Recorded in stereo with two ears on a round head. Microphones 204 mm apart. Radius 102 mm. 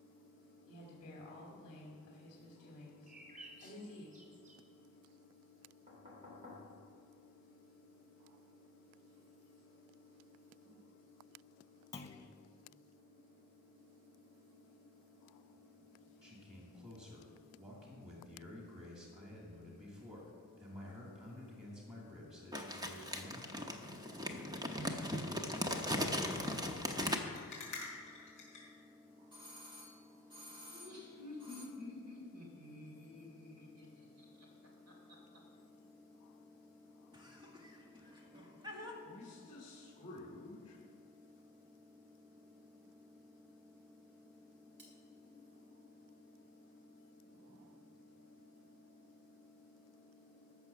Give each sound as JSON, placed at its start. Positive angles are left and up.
{"t": 0.7, "sound": "a woman speaking", "side_deg": 35, "distance_m": 2.5}
{"t": 3.1, "sound": "a bird", "side_deg": -35, "distance_m": 2.5}
{"t": 5.9, "sound": "knocking", "side_deg": -30, "distance_m": 3.0}
{"t": 11.9, "sound": "a clunk", "side_deg": 15, "distance_m": 1.0}
{"t": 16.2, "sound": "a man speaking", "side_deg": -25, "distance_m": 2.0}
{"t": 22.5, "sound": "crumpling", "side_deg": -15, "distance_m": 0.8}
{"t": 27.3, "sound": "a rattle", "side_deg": 30, "distance_m": 5.0}
{"t": 29.3, "sound": "a doorbell", "side_deg": -20, "distance_m": 1.5}
{"t": 30.7, "sound": "laughter", "side_deg": -70, "distance_m": 3.0}
{"t": 37.1, "sound": "laughter", "side_deg": -20, "distance_m": 1.9}
{"t": 39.0, "sound": "a man speaking", "side_deg": 20, "distance_m": 2.5}
{"t": 44.8, "sound": "cutlery clinking", "side_deg": -50, "distance_m": 2.0}